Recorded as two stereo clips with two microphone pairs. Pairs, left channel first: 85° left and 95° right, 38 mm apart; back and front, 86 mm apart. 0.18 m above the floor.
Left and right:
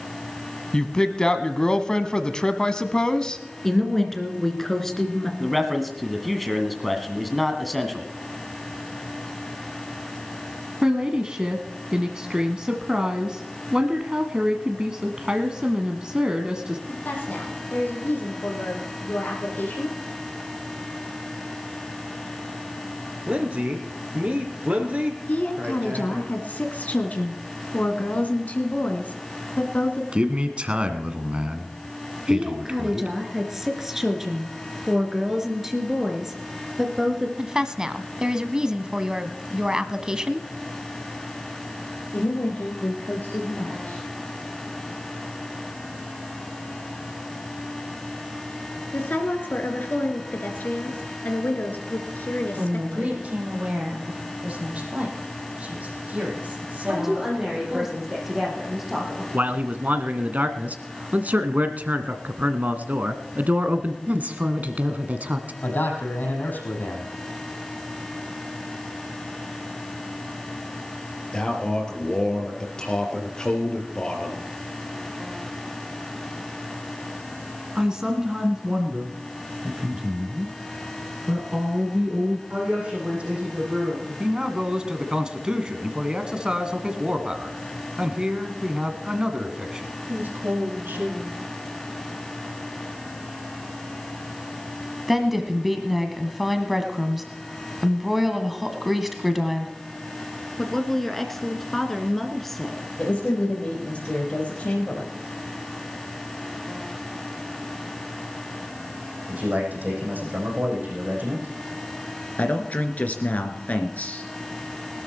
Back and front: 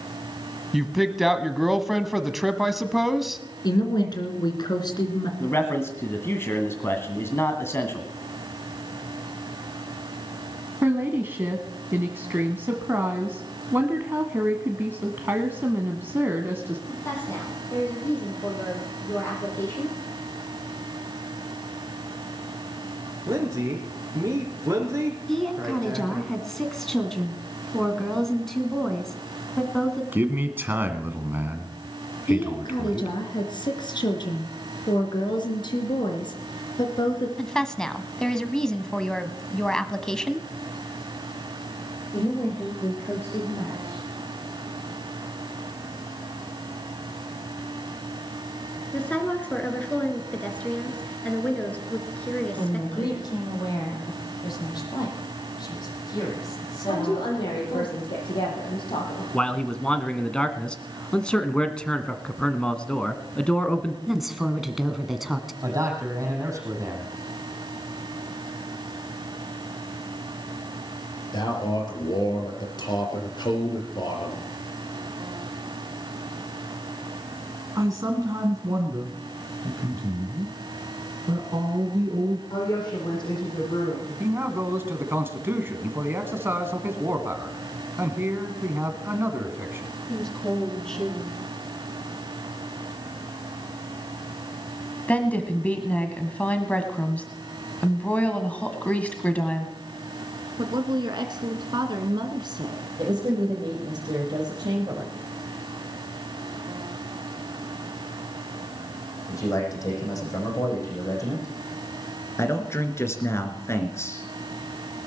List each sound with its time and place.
0.7 s a woman speaking: 85° left, 1.0 m
3.6 s a woman speaking: 165° left, 2.5 m
5.4 s a man speaking: 175° left, 1.6 m
10.8 s a woman speaking: 45° right, 1.3 m
16.9 s a woman speaking: 120° left, 6 m
23.3 s a man speaking: 50° right, 3.5 m
25.3 s a woman speaking: 100° left, 2.0 m
30.1 s a man speaking: 55° right, 1.8 m
32.3 s a woman speaking: 175° right, 2.5 m
37.4 s a woman speaking: 115° right, 1.0 m
42.1 s a woman speaking: 120° left, 3.5 m
48.9 s a woman speaking: 110° left, 2.5 m
52.6 s a woman speaking: 145° right, 6.5 m
56.9 s a woman speaking: 175° right, 8 m
59.3 s a man speaking: 105° right, 1.5 m
64.1 s a woman speaking: 90° right, 1.7 m
65.6 s a man speaking: 55° left, 6 m
71.3 s a man speaking: 155° left, 4 m
77.8 s a man speaking: 35° right, 2.5 m
82.5 s a woman speaking: 155° right, 8.5 m
84.2 s a man speaking: 45° right, 2.0 m
90.1 s a woman speaking: 100° right, 5.5 m
95.1 s a woman speaking: 170° right, 1.6 m
100.6 s a woman speaking: 5° left, 1.8 m
103.0 s a woman speaking: 30° left, 4 m
109.3 s a man speaking: 130° right, 7.5 m
112.4 s a man speaking: 125° left, 2.5 m